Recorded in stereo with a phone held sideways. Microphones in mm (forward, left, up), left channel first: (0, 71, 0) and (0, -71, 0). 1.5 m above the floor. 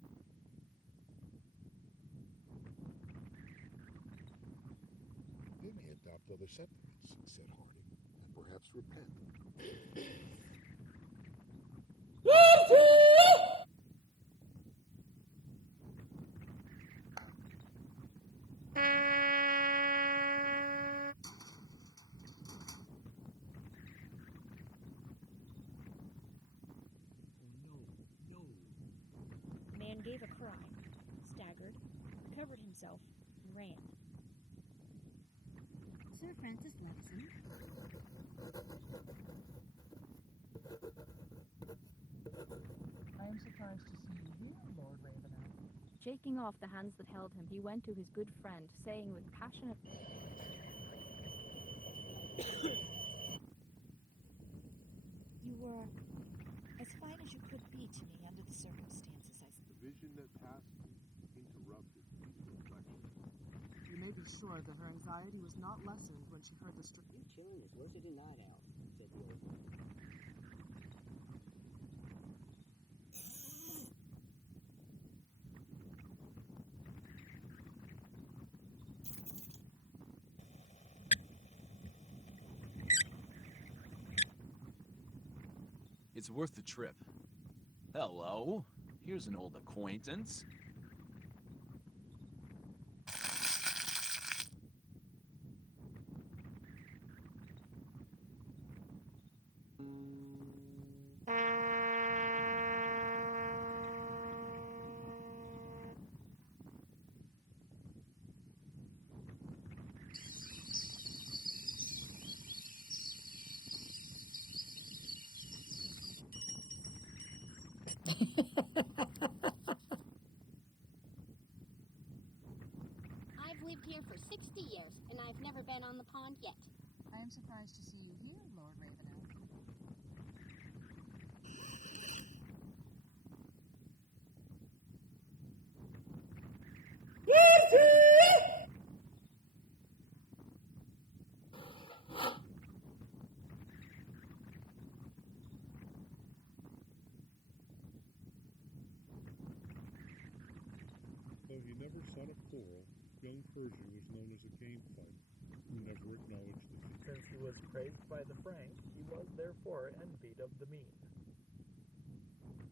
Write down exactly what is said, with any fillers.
They may adopt other sentiments, said Harding, and perhaps repent. Gave a cry, staggered, covered himself, and ran. Sir Francis Levison? I am surprised to see you here, Lord Ravenel. Shaking off the hands that held him, he went to his good friend, saying with passionate... You were as fine as you could be to me under the circumstances. The vision that passed me interrupted these reflections. You may be sure that her anxiety was not lessened when she heard the story. You chilling is worse than a night owl, said the old man. It's worth the trip. Hello. Here's an old acquaintance. I've lived here for sixty years, and I've never been on the pond yet. I am surprised to see you here, Lord Ravenel. Though he never sought a quarrel, young Persia was known as a game fighter, who never acknowledged defeat. Since he was praised by the Franks, he was therefore envied of the mean.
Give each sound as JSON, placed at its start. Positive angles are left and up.
{"t": 5.6, "sound": "a man speaking", "side_deg": 85}
{"t": 9.6, "sound": "throat clearing", "side_deg": 75}
{"t": 12.2, "sound": "a scream", "side_deg": -40}
{"t": 17.2, "sound": "a clap", "side_deg": -25}
{"t": 18.8, "sound": "a trumpet", "side_deg": -80}
{"t": 21.2, "sound": "a cupboard door", "side_deg": 25}
{"t": 27.3, "sound": "a man speaking", "side_deg": 45}
{"t": 29.7, "sound": "a woman speaking", "side_deg": 50}
{"t": 36.1, "sound": "a woman speaking", "side_deg": 80}
{"t": 37.4, "sound": "writing", "side_deg": 25}
{"t": 43.2, "sound": "a woman speaking", "side_deg": 30}
{"t": 46.0, "sound": "a woman speaking", "side_deg": 15}
{"t": 49.9, "sound": "a fire alarm", "side_deg": 85}
{"t": 52.4, "sound": "a cough", "side_deg": 55}
{"t": 54.1, "sound": "a crack", "side_deg": 75}
{"t": 55.4, "sound": "a woman speaking", "side_deg": -55}
{"t": 59.7, "sound": "a man speaking", "side_deg": -5}
{"t": 63.9, "sound": "a woman speaking", "side_deg": -30}
{"t": 67.1, "sound": "a man speaking", "side_deg": 45}
{"t": 73.1, "sound": "a zipper", "side_deg": -45}
{"t": 79.0, "sound": "keys jangling", "side_deg": -45}
{"t": 80.4, "sound": "a squeak", "side_deg": 60}
{"t": 86.2, "sound": "a man speaking", "side_deg": 5}
{"t": 93.1, "sound": "crumpling", "side_deg": -5}
{"t": 99.8, "sound": "a guitar", "side_deg": -45}
{"t": 101.3, "sound": "a trumpet", "side_deg": -60}
{"t": 110.1, "sound": "a bird", "side_deg": 85}
{"t": 116.3, "sound": "a bell", "side_deg": 85}
{"t": 118.0, "sound": "a giggle", "side_deg": 35}
{"t": 123.4, "sound": "a woman speaking", "side_deg": 35}
{"t": 127.1, "sound": "a woman speaking", "side_deg": -25}
{"t": 131.4, "sound": "a zipper", "side_deg": 65}
{"t": 137.3, "sound": "a scream", "side_deg": -70}
{"t": 141.5, "sound": "sawing", "side_deg": 40}
{"t": 151.5, "sound": "a man speaking", "side_deg": 75}
{"t": 157.0, "sound": "a man speaking", "side_deg": -15}